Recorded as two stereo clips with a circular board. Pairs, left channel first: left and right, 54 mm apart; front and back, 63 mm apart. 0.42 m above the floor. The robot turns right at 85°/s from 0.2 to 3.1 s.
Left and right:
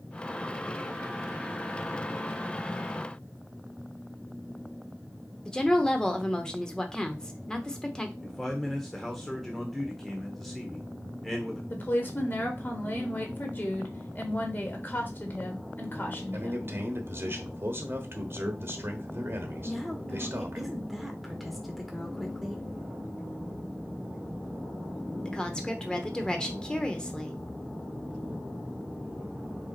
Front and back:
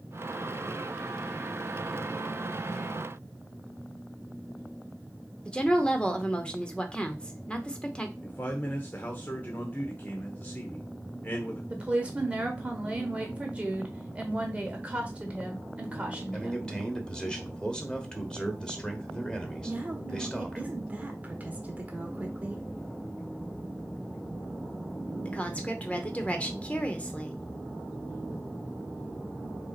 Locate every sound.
5.5 s a woman speaking: 40° left, 0.7 m
8.2 s a man speaking: 10° left, 0.8 m
11.7 s a woman speaking: 120° left, 1.4 m
16.3 s a man speaking: 75° right, 1.2 m
19.6 s a woman speaking: 175° right, 1.1 m
25.2 s a woman speaking: 35° left, 0.8 m